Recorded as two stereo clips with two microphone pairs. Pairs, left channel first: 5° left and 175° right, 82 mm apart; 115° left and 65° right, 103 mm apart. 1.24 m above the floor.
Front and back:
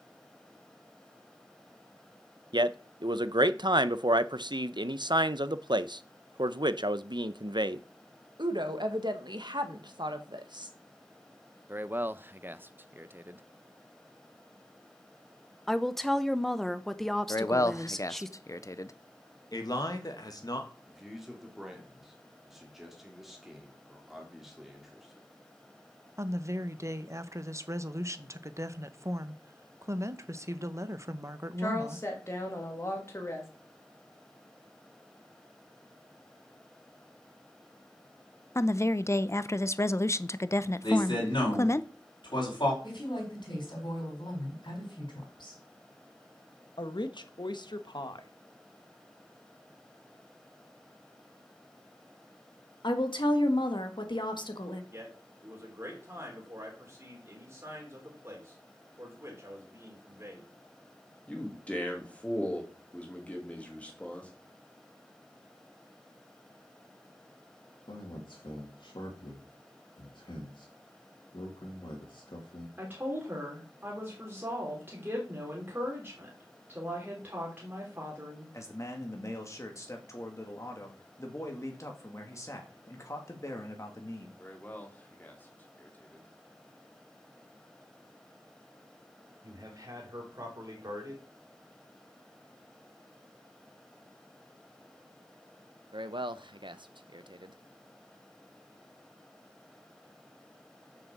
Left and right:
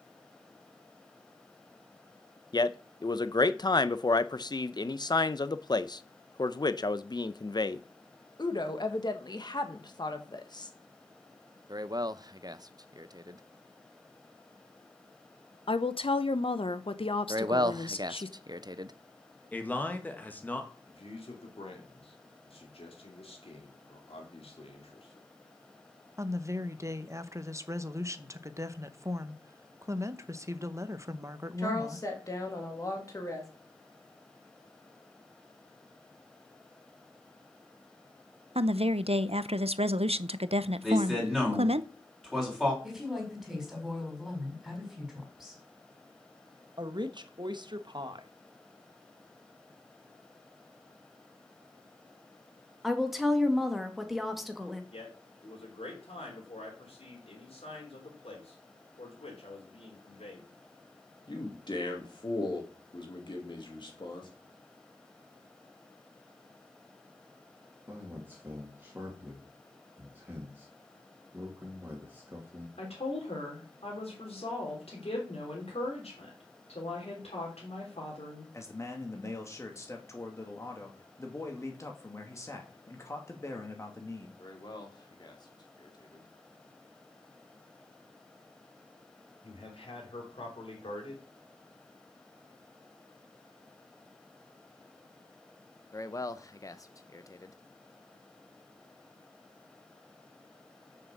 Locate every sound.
2.5 s a man speaking: 160° left, 0.6 m
8.4 s a woman speaking: 160° left, 1.5 m
11.7 s a man speaking: 115° right, 0.7 m
15.7 s a woman speaking: 90° left, 0.8 m
17.3 s a man speaking: 35° right, 0.7 m
19.5 s a man speaking: 45° left, 1.7 m
20.9 s a man speaking: 100° left, 3 m
26.2 s a woman speaking: 125° right, 0.9 m
31.6 s a woman speaking: 60° left, 2.5 m
38.5 s a woman speaking: 55° right, 0.6 m
40.8 s a man speaking: 30° left, 4 m
42.8 s a woman speaking: 25° left, 4.5 m
46.8 s a woman speaking: 20° right, 1.1 m
52.8 s a woman speaking: 25° left, 1.5 m
54.9 s a man speaking: 125° left, 3.5 m
61.3 s a man speaking: 80° left, 2.5 m
67.9 s a man speaking: 10° left, 2.5 m
72.8 s a woman speaking: 120° left, 3.5 m
78.5 s a man speaking: 55° left, 2.5 m
84.4 s a man speaking: 70° left, 2.5 m
89.4 s a man speaking: 140° left, 3.5 m
95.9 s a man speaking: 170° left, 0.8 m